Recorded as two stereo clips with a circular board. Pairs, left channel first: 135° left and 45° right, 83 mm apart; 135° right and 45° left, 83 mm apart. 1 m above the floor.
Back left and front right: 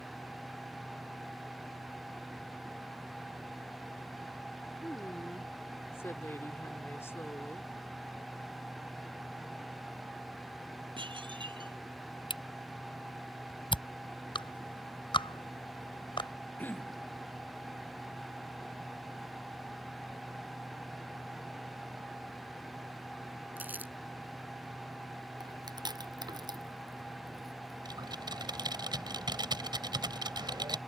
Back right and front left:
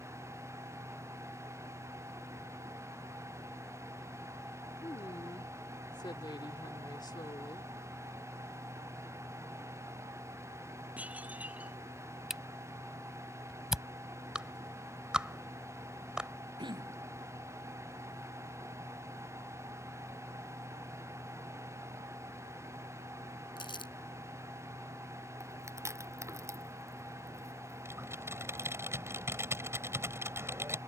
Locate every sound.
4.8 s a woman speaking: 165° right
11.0 s dishes clattering: 30° right
12.3 s a camera shutter: 130° left
14.3 s a clap: 125° left
16.6 s throat clearing: 65° left
23.6 s crumpling: 115° right
25.4 s chewing: 10° right
27.9 s typing on a keyboard: 15° right